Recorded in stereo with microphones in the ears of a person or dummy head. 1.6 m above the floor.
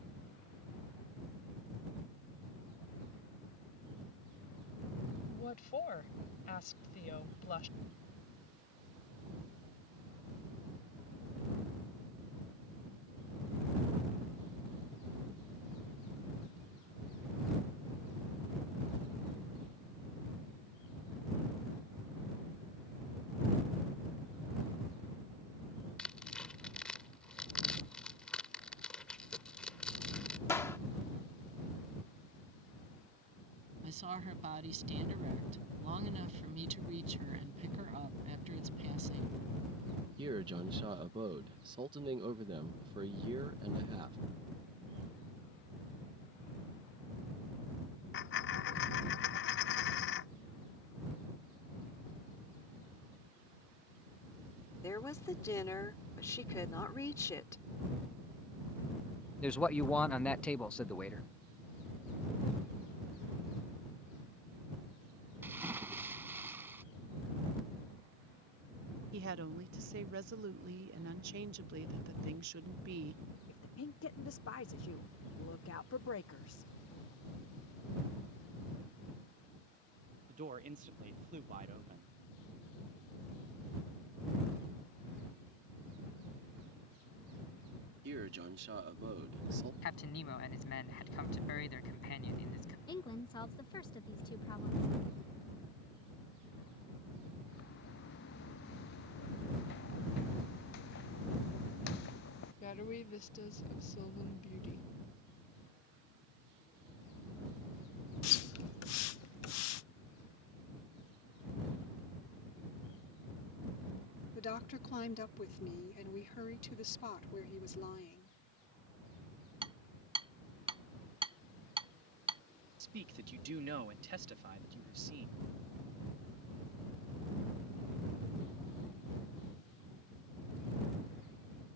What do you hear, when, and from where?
5.3 s a woman speaking: 50° left (ahead or behind)
26.0 s tearing paper: 5° left (ahead or behind)
30.5 s a gunshot: 15° left (ahead or behind)
33.8 s a woman speaking: 40° right (ahead or behind)
40.2 s a man speaking: 30° right (ahead or behind)
48.1 s a dropped coin: 75° left (ahead or behind)
54.8 s a woman speaking: 15° left (ahead or behind)
59.4 s a man speaking: 5° left (ahead or behind)
65.4 s a splash: 15° right (ahead or behind)
69.1 s a woman speaking: 70° right (ahead or behind)
73.5 s a woman speaking: 80° left
80.3 s a man speaking: 45° right (ahead or behind)
88.0 s a man speaking: 70° right (ahead or behind)
89.8 s a man speaking: 65° left (ahead or behind)
92.9 s a woman speaking: 25° left (ahead or behind)
97.5 s footsteps: 65° left (ahead or behind)
102.6 s a woman speaking: 45° left (ahead or behind)
108.2 s a splash: 85° left
114.3 s a woman speaking: 50° left (ahead or behind)
119.6 s hammering: 30° right (ahead or behind)
122.8 s a man speaking: 55° right (ahead or behind)